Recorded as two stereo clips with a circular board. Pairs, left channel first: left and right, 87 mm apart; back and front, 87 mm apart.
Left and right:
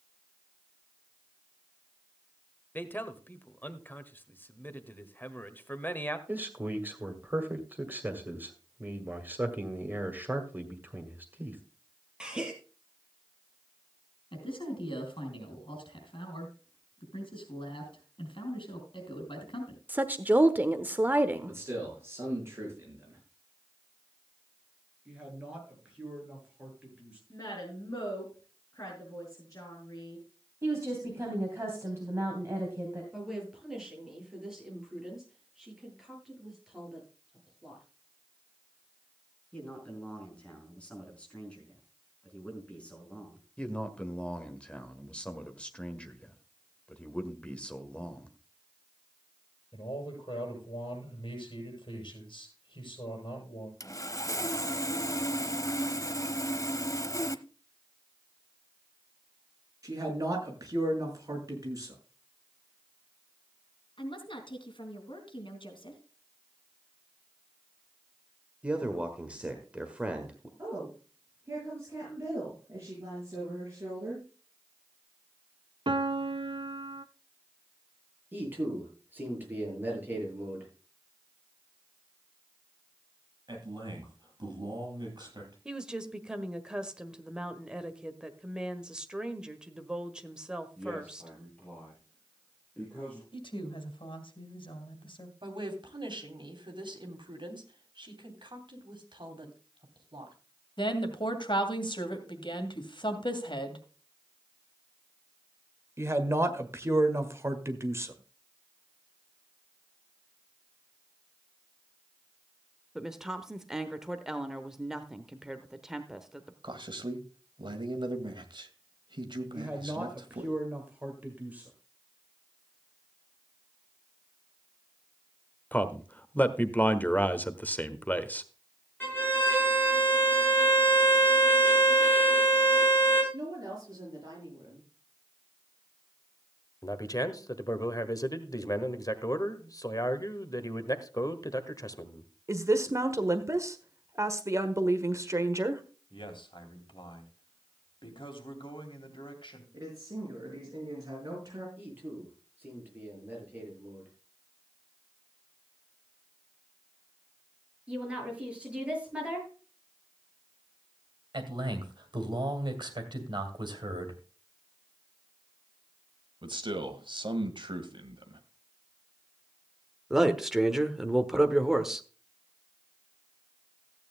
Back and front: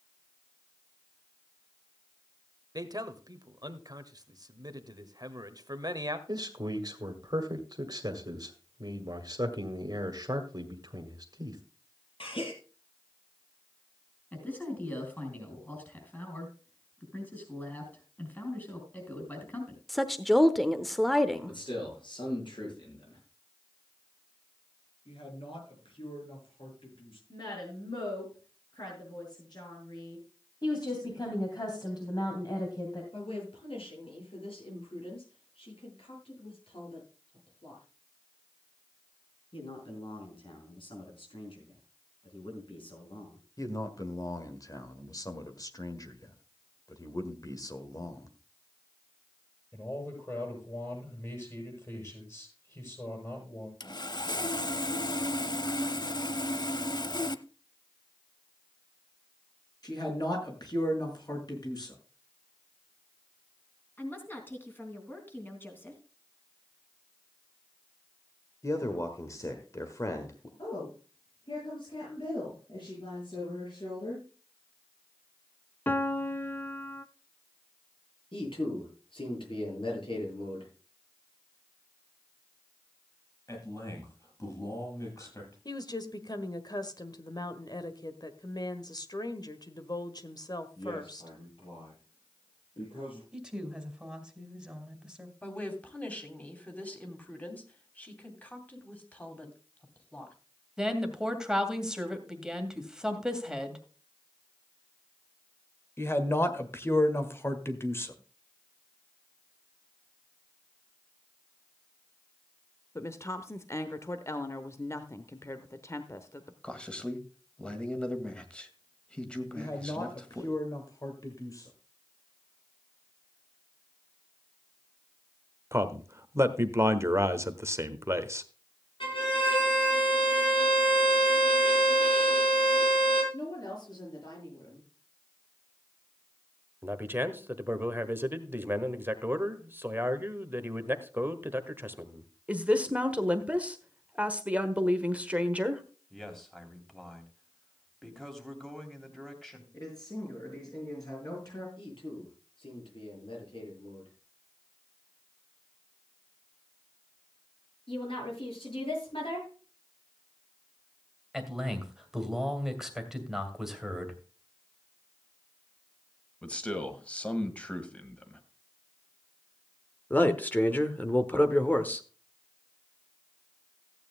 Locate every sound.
2.8 s a man speaking: 25° left, 1.2 m
6.3 s a man speaking: 25° right, 2 m
12.2 s a gasp: 170° right, 3.5 m
14.3 s a man speaking: 110° left, 5.5 m
19.9 s a woman speaking: 95° right, 0.8 m
21.5 s a man speaking: 150° right, 7.5 m
25.1 s a man speaking: 165° right, 8 m
27.3 s a woman speaking: 145° left, 6 m
30.6 s a woman speaking: 145° right, 3 m
33.1 s a woman speaking: 175° right, 8.5 m
39.5 s a man speaking: 165° left, 5 m
43.6 s a man speaking: 160° left, 1.6 m
49.7 s a man speaking: 120° left, 7 m
53.8 s sawing: 140° left, 0.7 m
59.8 s a man speaking: 140° right, 5.5 m
64.0 s a woman speaking: 110° left, 3 m
68.6 s a man speaking: 160° right, 1.5 m
70.6 s a woman speaking: 150° right, 7.5 m
75.9 s a piano: 110° right, 0.6 m
78.3 s a man speaking: 160° right, 7.5 m
83.5 s a man speaking: 130° right, 7 m
85.7 s a woman speaking: 170° right, 1.4 m
90.8 s a man speaking: 170° left, 7.5 m
93.3 s a woman speaking: 85° left, 2.5 m
95.4 s a woman speaking: 110° right, 3 m
100.8 s a woman speaking: 80° left, 2.5 m
106.0 s a man speaking: 135° right, 1.6 m
113.0 s a woman speaking: 170° right, 0.8 m
116.6 s a man speaking: 105° right, 1.9 m
119.5 s a man speaking: 155° right, 1.8 m
125.7 s a man speaking: 30° left, 1.0 m
129.0 s a violin: 155° left, 5.5 m
133.3 s a woman speaking: 140° right, 6.5 m
136.8 s a man speaking: 60° left, 1.2 m
142.5 s a woman speaking: 65° right, 1.4 m
146.1 s a man speaking: 95° left, 3 m
149.7 s a man speaking: 135° right, 4.5 m
151.8 s a man speaking: 160° right, 7.5 m
157.9 s a woman speaking: 165° right, 7.5 m
161.3 s a man speaking: 85° right, 2.5 m
166.4 s a man speaking: 105° right, 1.8 m
170.1 s a man speaking: 165° right, 1.2 m